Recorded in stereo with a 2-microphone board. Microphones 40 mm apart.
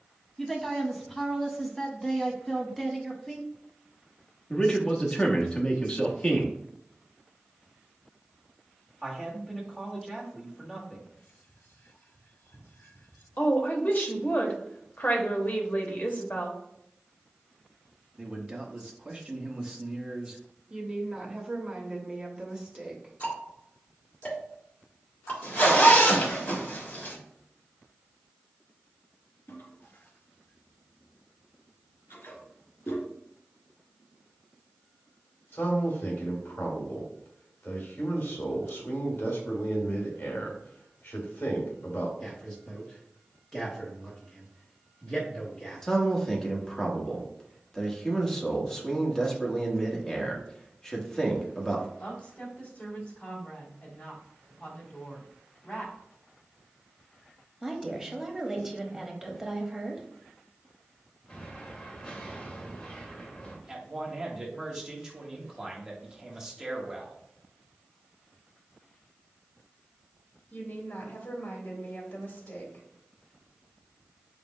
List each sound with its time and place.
0.4 s a man speaking: 5° left (ahead or behind), 0.9 m
4.5 s a man speaking: 20° left (ahead or behind), 0.9 m
9.0 s a man speaking: 5° right (ahead or behind), 1.3 m
11.1 s whispering: 65° left (ahead or behind), 1.3 m
13.4 s a woman speaking: 45° left (ahead or behind), 0.8 m
18.2 s a man speaking: 25° right (ahead or behind), 0.8 m
20.7 s a woman speaking: 20° right (ahead or behind), 1.1 m
23.2 s ticking: 50° left (ahead or behind), 1.8 m
25.4 s a zipper: 50° left (ahead or behind), 1.3 m
29.5 s a toilet flushing: 80° left, 2.5 m
35.5 s a man speaking: 60° left (ahead or behind), 1.7 m
42.2 s a man speaking: 20° left (ahead or behind), 0.8 m
45.8 s a man speaking: 10° left (ahead or behind), 0.9 m
52.0 s a woman speaking: 35° left (ahead or behind), 2.0 m
57.6 s a woman speaking: 10° right (ahead or behind), 0.8 m
61.3 s an explosion: 25° left (ahead or behind), 1.0 m
63.7 s a man speaking: 20° right (ahead or behind), 1.0 m
70.5 s a woman speaking: 60° left (ahead or behind), 1.2 m